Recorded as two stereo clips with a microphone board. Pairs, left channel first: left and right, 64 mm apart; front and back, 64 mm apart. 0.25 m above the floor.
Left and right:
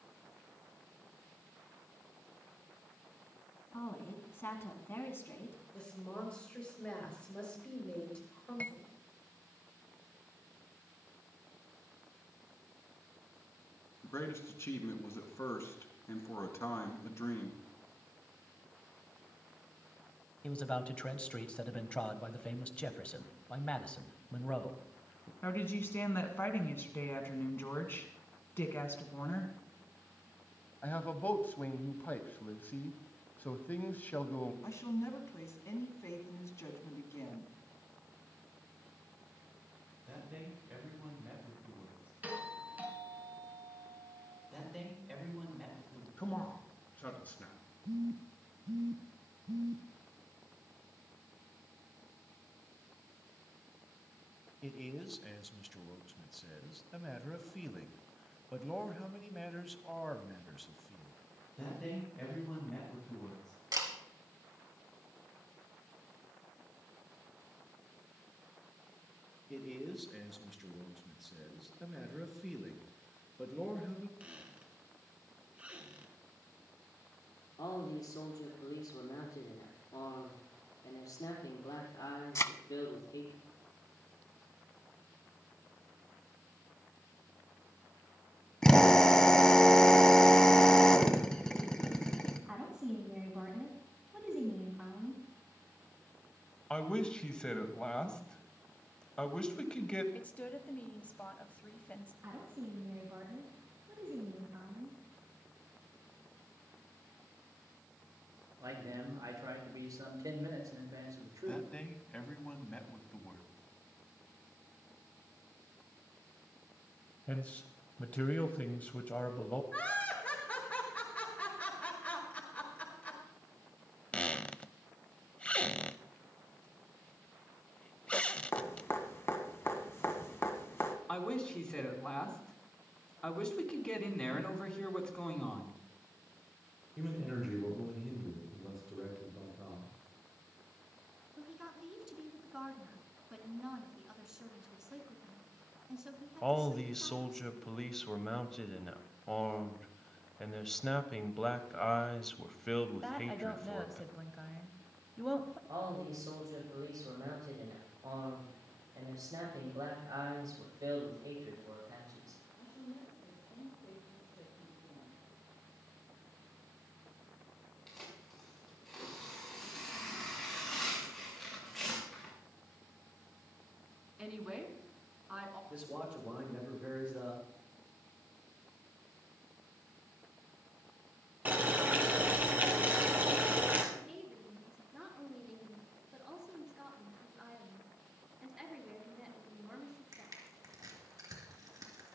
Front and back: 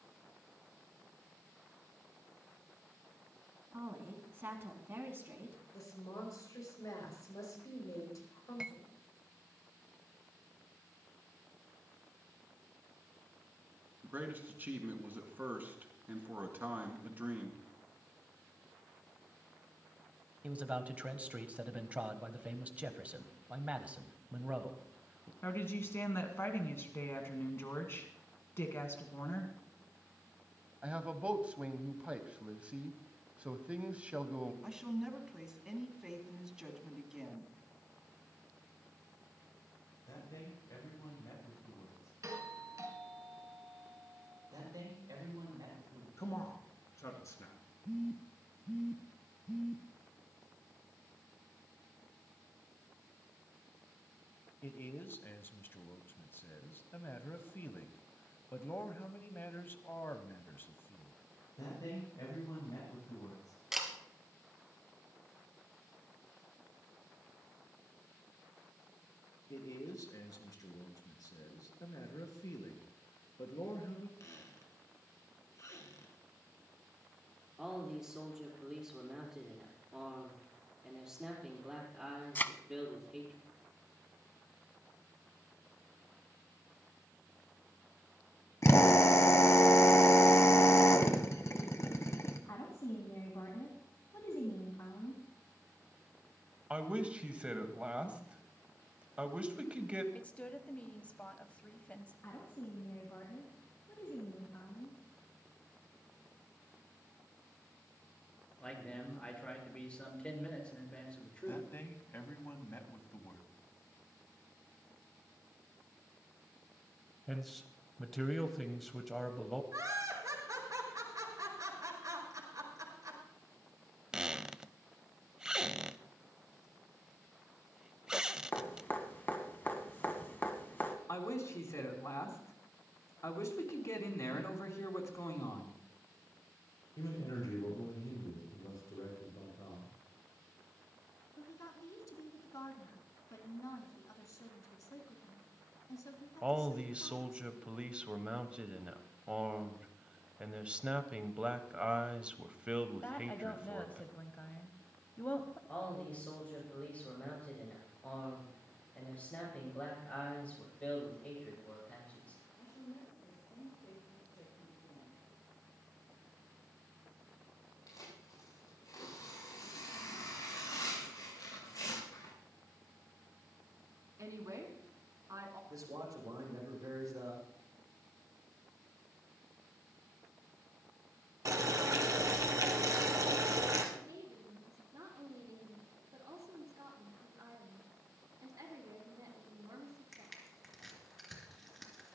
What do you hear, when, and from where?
3.7 s a woman speaking: 135° left, 2.5 m
5.7 s a woman speaking: 15° left, 5.5 m
8.6 s cutlery clinking: 120° left, 0.6 m
14.0 s a man speaking: 125° left, 2.5 m
20.4 s a man speaking: 140° left, 1.2 m
25.4 s a woman speaking: 40° left, 2 m
30.8 s a man speaking: 125° left, 1.2 m
34.6 s a woman speaking: 100° left, 2.5 m
40.1 s a man speaking: 25° right, 8 m
42.2 s a doorbell: 150° right, 5 m
44.5 s a man speaking: 175° right, 8 m
46.2 s a man speaking: 30° left, 3 m
47.9 s a phone buzzing: 100° right, 1.2 m
54.6 s a man speaking: straight ahead, 1.1 m
61.6 s a man speaking: 10° left, 7.5 m
63.7 s a camera shutter: 95° right, 3 m
69.5 s a man speaking: straight ahead, 3 m
74.2 s a squeak: 25° right, 2 m
77.6 s a man speaking: 95° left, 5 m
82.3 s a thud: 55° left, 0.7 m
88.6 s a drill: 15° left, 1.4 m
92.5 s a woman speaking: 15° right, 2.5 m
96.7 s a man speaking: 145° left, 1.5 m
100.1 s a woman speaking: 45° left, 1.2 m
102.2 s a woman speaking: 45° right, 3 m
108.6 s a man speaking: 70° right, 4.5 m
111.5 s a man speaking: 25° left, 2.0 m
117.3 s a man speaking: 85° left, 1.1 m
119.7 s laughter: 160° left, 5 m
124.1 s a squeak: 120° left, 0.5 m
128.5 s dripping: 50° left, 1.7 m
131.1 s a man speaking: 15° left, 3 m
137.0 s a man speaking: 5° right, 5.5 m
141.4 s a woman speaking: 10° right, 3 m
146.4 s a man speaking: 160° left, 1.0 m
153.0 s a woman speaking: straight ahead, 1.1 m
155.7 s a man speaking: 70° right, 9.5 m
162.6 s a woman speaking: 35° left, 7.5 m
167.9 s tearing paper: 5° left, 7 m
174.2 s a woman speaking: 165° right, 3 m
175.7 s a man speaking: 160° right, 8 m
181.4 s boiling: 150° right, 2.5 m
183.9 s a woman speaking: 170° right, 4 m
190.1 s crushing: 90° right, 3.5 m